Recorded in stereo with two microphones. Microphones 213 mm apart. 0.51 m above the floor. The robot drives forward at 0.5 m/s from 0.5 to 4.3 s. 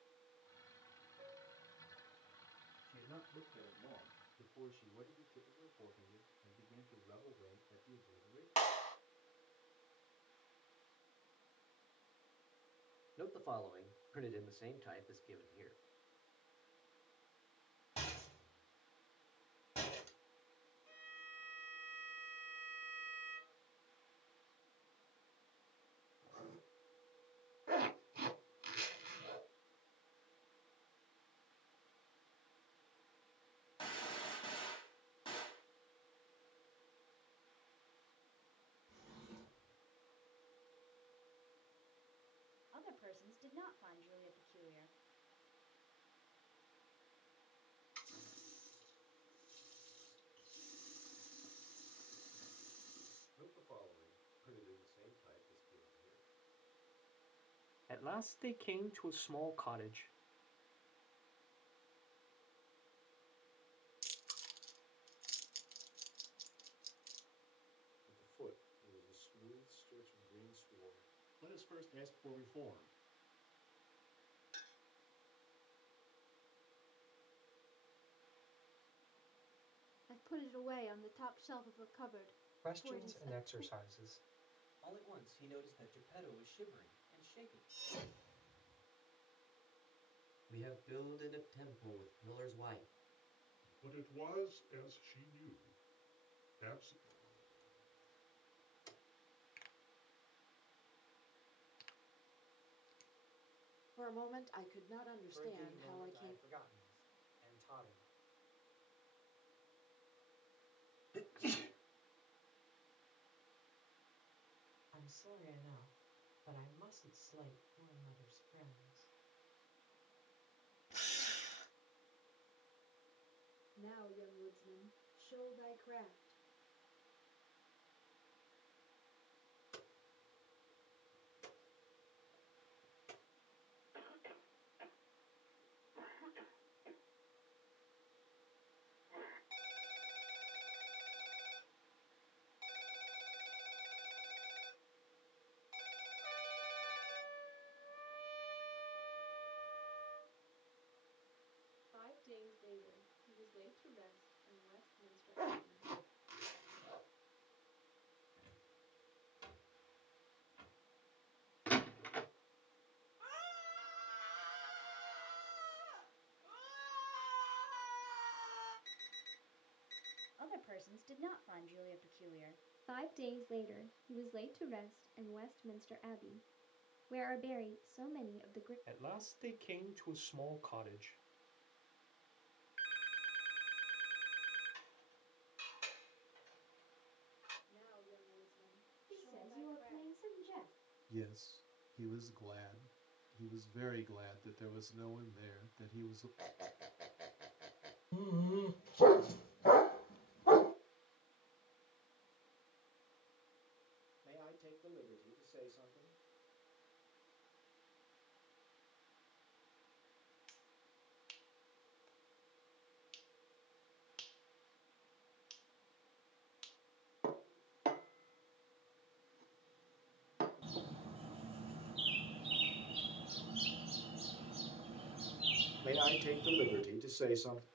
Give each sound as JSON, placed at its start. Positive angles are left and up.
{"t": 1.2, "sound": "a piano", "side_deg": 20, "distance_m": 3.0}
{"t": 2.9, "sound": "a man speaking", "side_deg": -5, "distance_m": 4.0}
{"t": 8.6, "sound": "a clap", "side_deg": 35, "distance_m": 1.1}
{"t": 13.2, "sound": "a man speaking", "side_deg": 5, "distance_m": 1.2}
{"t": 18.0, "sound": "a rattle", "side_deg": 30, "distance_m": 2.5}
{"t": 20.9, "sound": "a violin", "side_deg": 10, "distance_m": 2.5}
{"t": 26.2, "sound": "writing", "side_deg": -35, "distance_m": 2.0}
{"t": 27.7, "sound": "a zipper", "side_deg": -50, "distance_m": 1.9}
{"t": 33.8, "sound": "a gunshot", "side_deg": 25, "distance_m": 1.4}
{"t": 38.9, "sound": "a drawer", "side_deg": -5, "distance_m": 4.0}
{"t": 42.7, "sound": "a woman speaking", "side_deg": -30, "distance_m": 0.9}
{"t": 48.0, "sound": "a running tap", "side_deg": 5, "distance_m": 2.5}
{"t": 53.4, "sound": "a man speaking", "side_deg": 0, "distance_m": 4.5}
{"t": 57.9, "sound": "a man speaking", "side_deg": 10, "distance_m": 0.7}
{"t": 64.0, "sound": "chewing", "side_deg": -45, "distance_m": 0.9}
{"t": 68.1, "sound": "a man speaking", "side_deg": 25, "distance_m": 1.5}
{"t": 71.4, "sound": "a man speaking", "side_deg": 0, "distance_m": 3.0}
{"t": 74.5, "sound": "a clink", "side_deg": -45, "distance_m": 1.7}
{"t": 80.1, "sound": "a woman speaking", "side_deg": 15, "distance_m": 0.7}
{"t": 82.6, "sound": "a man speaking", "side_deg": 0, "distance_m": 2.5}
{"t": 84.8, "sound": "a man speaking", "side_deg": 20, "distance_m": 3.5}
{"t": 87.7, "sound": "a thud", "side_deg": 10, "distance_m": 4.0}
{"t": 90.5, "sound": "a man speaking", "side_deg": 50, "distance_m": 1.8}
{"t": 93.8, "sound": "a man speaking", "side_deg": 40, "distance_m": 2.5}
{"t": 97.0, "sound": "keys jangling", "side_deg": 15, "distance_m": 1.0}
{"t": 99.6, "sound": "a pop", "side_deg": 45, "distance_m": 0.6}
{"t": 104.0, "sound": "a woman speaking", "side_deg": 15, "distance_m": 1.1}
{"t": 105.3, "sound": "a man speaking", "side_deg": -10, "distance_m": 2.5}
{"t": 111.1, "sound": "a sneeze", "side_deg": 10, "distance_m": 1.4}
{"t": 114.9, "sound": "a woman speaking", "side_deg": -25, "distance_m": 2.5}
{"t": 120.9, "sound": "a drill", "side_deg": 35, "distance_m": 1.1}
{"t": 123.8, "sound": "a woman speaking", "side_deg": 55, "distance_m": 1.1}
{"t": 129.7, "sound": "hammering", "side_deg": 15, "distance_m": 4.5}
{"t": 133.9, "sound": "a cough", "side_deg": -15, "distance_m": 2.5}
{"t": 139.5, "sound": "a ringtone", "side_deg": -20, "distance_m": 1.9}
{"t": 146.2, "sound": "a trumpet", "side_deg": 25, "distance_m": 2.5}
{"t": 151.9, "sound": "a woman speaking", "side_deg": -5, "distance_m": 4.5}
{"t": 155.4, "sound": "a zipper", "side_deg": -10, "distance_m": 2.0}
{"t": 158.4, "sound": "a cupboard door", "side_deg": -20, "distance_m": 1.9}
{"t": 161.7, "sound": "a door slam", "side_deg": 5, "distance_m": 0.6}
{"t": 163.2, "sound": "a scream", "side_deg": -20, "distance_m": 1.7}
{"t": 168.8, "sound": "an alarm", "side_deg": 15, "distance_m": 3.5}
{"t": 170.4, "sound": "a woman speaking", "side_deg": -40, "distance_m": 0.9}
{"t": 172.9, "sound": "a woman speaking", "side_deg": -5, "distance_m": 0.7}
{"t": 178.9, "sound": "a man speaking", "side_deg": -40, "distance_m": 0.9}
{"t": 182.8, "sound": "a phone ringing", "side_deg": 65, "distance_m": 0.7}
{"t": 184.7, "sound": "dishes clattering", "side_deg": -10, "distance_m": 3.5}
{"t": 187.7, "sound": "a woman speaking", "side_deg": 25, "distance_m": 2.5}
{"t": 189.1, "sound": "a woman speaking", "side_deg": 20, "distance_m": 4.0}
{"t": 191.1, "sound": "a man speaking", "side_deg": -15, "distance_m": 0.7}
{"t": 196.4, "sound": "a squeak", "side_deg": -5, "distance_m": 1.6}
{"t": 198.1, "sound": "a dog barking", "side_deg": 45, "distance_m": 0.6}
{"t": 204.2, "sound": "a man speaking", "side_deg": -15, "distance_m": 2.0}
{"t": 210.5, "sound": "a finger snap", "side_deg": 5, "distance_m": 0.8}
{"t": 217.2, "sound": "dishes clattering", "side_deg": -50, "distance_m": 0.8}
{"t": 220.6, "sound": "a bird", "side_deg": -30, "distance_m": 1.3}
{"t": 225.8, "sound": "a man speaking", "side_deg": -15, "distance_m": 1.9}